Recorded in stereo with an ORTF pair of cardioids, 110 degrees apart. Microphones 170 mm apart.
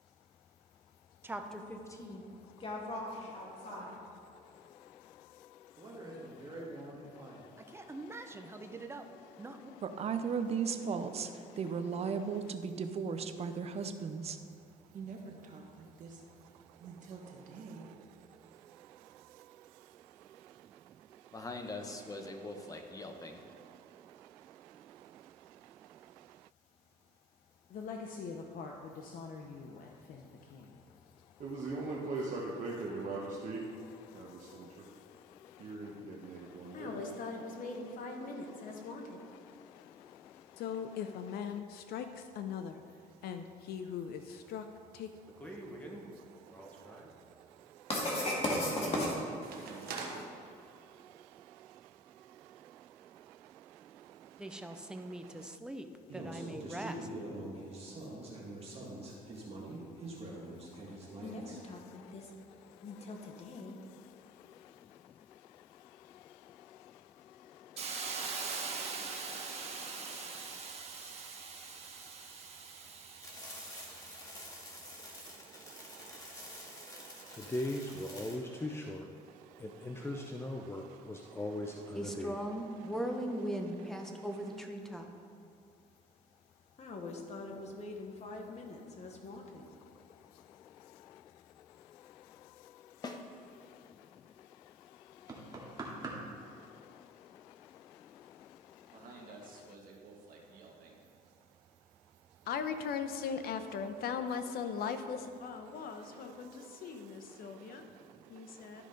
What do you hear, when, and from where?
1.2 s a woman speaking: 15° right, 0.7 m; by 4.0 s 40° left, 3 m
5.8 s a man speaking: 25° right, 1.7 m
7.6 s a man speaking: 15° right, 0.6 m
9.8 s a woman speaking: 40° right, 0.6 m
14.9 s a woman speaking: 50° right, 1.6 m
21.3 s a man speaking: 20° left, 0.9 m
27.7 s a woman speaking: 55° left, 0.7 m
31.4 s a man speaking: 50° right, 1.1 m
36.7 s a woman speaking: 60° left, 1.3 m
40.6 s a woman speaking: 70° left, 0.5 m
45.3 s a man speaking: 10° left, 1.5 m
47.9 s writing: 35° left, 2 m
49.4 s a crack: 65° right, 1.3 m
54.4 s a woman speaking: 5° right, 0.6 m
56.1 s a man speaking: 35° right, 1.9 m
61.2 s a woman speaking: 40° left, 1.3 m
67.8 s a hiss: 40° right, 1.0 m
73.2 s frying: 20° left, 1.9 m
77.4 s a man speaking: 15° left, 0.5 m
82.0 s a woman speaking: 5° left, 0.9 m
86.8 s a woman speaking: 40° left, 1.3 m
93.0 s a snare drum: 25° left, 0.7 m
95.3 s knocking: 25° right, 1.8 m
98.9 s a man speaking: 55° right, 1.7 m
102.5 s a woman speaking: 65° left, 0.7 m
105.4 s a woman speaking: 60° left, 0.9 m